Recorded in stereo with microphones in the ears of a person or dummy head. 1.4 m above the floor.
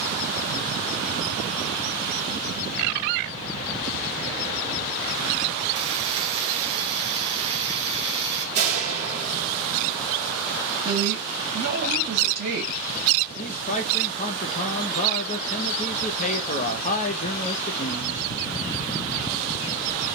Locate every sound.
5.8 s a buzzer: 30° right (ahead or behind), 1.7 m
8.6 s a door slam: 40° right (ahead or behind), 2 m
10.8 s a woman speaking: 55° right (ahead or behind), 1.9 m
13.4 s a man speaking: 30° left (ahead or behind), 0.7 m